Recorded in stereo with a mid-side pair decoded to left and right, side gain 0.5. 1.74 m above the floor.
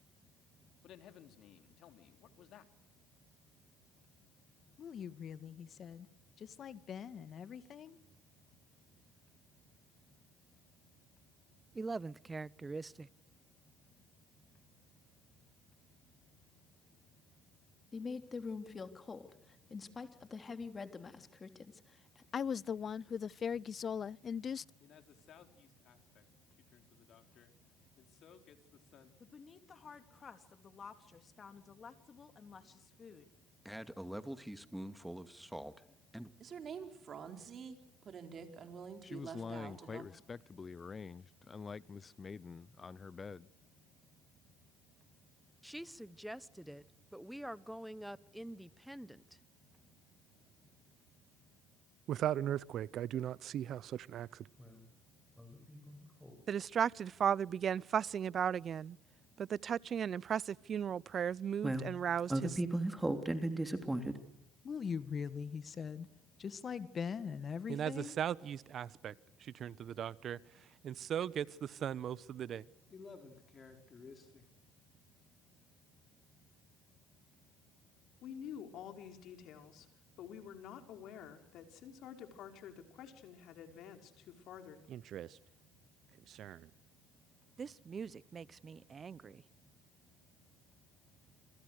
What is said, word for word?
But in heaven's name, tell me, what was that? Will you really, he said, just like Ben and everything? Eleventh characteristic. They made the room feel cold, in spite of the heavy red damask curtains. I was the one who the fair Gizola induced. And as a southeast aspect, she turned to the doctor, and so gets the sun. But beneath the hard crust of the lobsters found a delectable and luscious food. Add a level teaspoonful of salt and... Is her name Phronsie? Put in Dick, unwilling to be left out. She was lying quite respectably arranged, unlike Miss Maiden on her bed. She suggested it, but we are going up independent. Without an earthquake, I do not see how such an accident... The distracted father began fussing about again, but the touching and impressive funeral prayers moved well, and roused other his... Other people have hoped and been disappointed. Will you really, he said, just like Ben and everything? And as a southeast aspect, she turned to the doctor, and so gets the sun most of the day. Eleventh characteristic. We knew all these details, but we were not aware that since our departure, the question had advanced to farther interest, concern. This music makes me angry.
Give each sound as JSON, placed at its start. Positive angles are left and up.
{"t": 0.8, "sound": "a man speaking", "azimuth_deg": 65, "distance_m": 3.5}
{"t": 4.8, "sound": "a woman speaking", "azimuth_deg": 50, "distance_m": 2.0}
{"t": 11.8, "sound": "a man speaking", "azimuth_deg": -25, "distance_m": 0.7}
{"t": 17.9, "sound": "a woman speaking", "azimuth_deg": 30, "distance_m": 3.0}
{"t": 22.3, "sound": "a woman speaking", "azimuth_deg": 40, "distance_m": 0.6}
{"t": 24.8, "sound": "a man speaking", "azimuth_deg": 60, "distance_m": 4.5}
{"t": 29.2, "sound": "a woman speaking", "azimuth_deg": 35, "distance_m": 3.5}
{"t": 33.6, "sound": "a man speaking", "azimuth_deg": -5, "distance_m": 2.5}
{"t": 36.4, "sound": "a woman speaking", "azimuth_deg": -50, "distance_m": 4.5}
{"t": 39.0, "sound": "a man speaking", "azimuth_deg": 30, "distance_m": 0.7}
{"t": 45.6, "sound": "a woman speaking", "azimuth_deg": -5, "distance_m": 1.3}
{"t": 52.1, "sound": "a man speaking", "azimuth_deg": -60, "distance_m": 0.7}
{"t": 54.6, "sound": "a man speaking", "azimuth_deg": 5, "distance_m": 7.5}
{"t": 56.5, "sound": "a woman speaking", "azimuth_deg": -50, "distance_m": 0.6}
{"t": 61.6, "sound": "a man speaking", "azimuth_deg": -10, "distance_m": 3.0}
{"t": 64.7, "sound": "a woman speaking", "azimuth_deg": 40, "distance_m": 1.7}
{"t": 67.7, "sound": "a man speaking", "azimuth_deg": -55, "distance_m": 1.1}
{"t": 72.9, "sound": "a man speaking", "azimuth_deg": 35, "distance_m": 5.0}
{"t": 78.2, "sound": "a woman speaking", "azimuth_deg": 70, "distance_m": 5.0}
{"t": 84.9, "sound": "a man speaking", "azimuth_deg": -60, "distance_m": 0.8}
{"t": 87.6, "sound": "a woman speaking", "azimuth_deg": -40, "distance_m": 1.0}